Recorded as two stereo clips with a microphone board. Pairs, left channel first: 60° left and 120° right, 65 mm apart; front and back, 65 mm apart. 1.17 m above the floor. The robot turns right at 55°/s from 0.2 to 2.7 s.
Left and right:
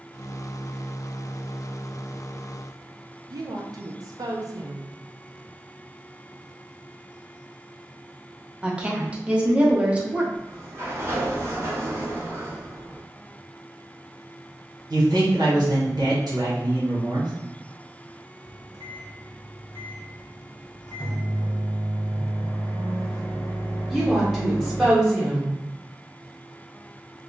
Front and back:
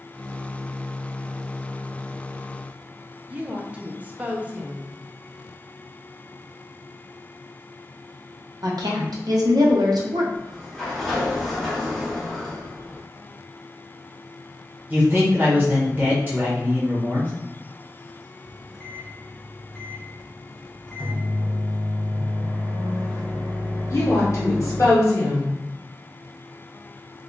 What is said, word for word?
You ought to expose him. A cat is Nibbler's work. You think that I was then dead to agony and remorse? You ought to expose him.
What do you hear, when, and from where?
3.3 s a woman speaking: 115° right, 0.5 m
8.6 s a woman speaking: 165° left, 0.6 m
10.3 s a sliding door: 85° right, 0.8 m
14.9 s a man speaking: 120° right, 1.1 m
18.4 s a microwave: 80° left, 1.2 m
23.9 s a woman speaking: 30° right, 1.0 m